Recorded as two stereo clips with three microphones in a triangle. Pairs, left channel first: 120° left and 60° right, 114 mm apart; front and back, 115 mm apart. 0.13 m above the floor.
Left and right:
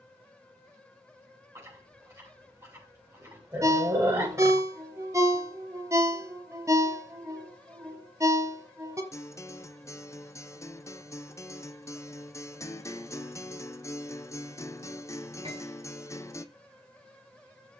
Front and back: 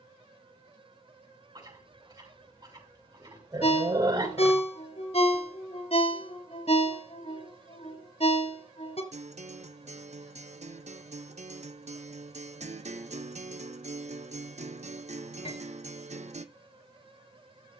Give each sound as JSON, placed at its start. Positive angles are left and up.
{"t": 1.6, "sound": "chewing", "azimuth_deg": -125, "distance_m": 6.5}
{"t": 3.6, "sound": "a ringtone", "azimuth_deg": 0, "distance_m": 1.6}
{"t": 9.1, "sound": "a guitar", "azimuth_deg": -175, "distance_m": 0.9}
{"t": 15.4, "sound": "cutlery clinking", "azimuth_deg": -25, "distance_m": 6.5}